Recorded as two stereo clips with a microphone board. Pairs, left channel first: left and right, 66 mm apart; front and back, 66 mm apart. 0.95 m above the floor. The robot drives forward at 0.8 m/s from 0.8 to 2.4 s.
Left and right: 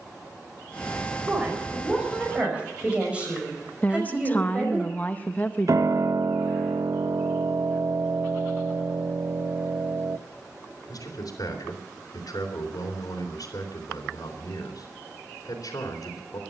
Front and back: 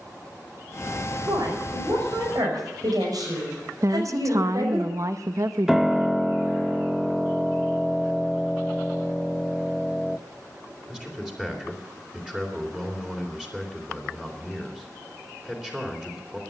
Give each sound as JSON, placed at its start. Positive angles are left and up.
{"t": 1.3, "sound": "a woman speaking", "azimuth_deg": -155, "distance_m": 5.0}
{"t": 3.8, "sound": "a woman speaking", "azimuth_deg": 155, "distance_m": 0.7}
{"t": 5.7, "sound": "a piano", "azimuth_deg": -95, "distance_m": 0.5}
{"t": 10.9, "sound": "a man speaking", "azimuth_deg": 105, "distance_m": 3.5}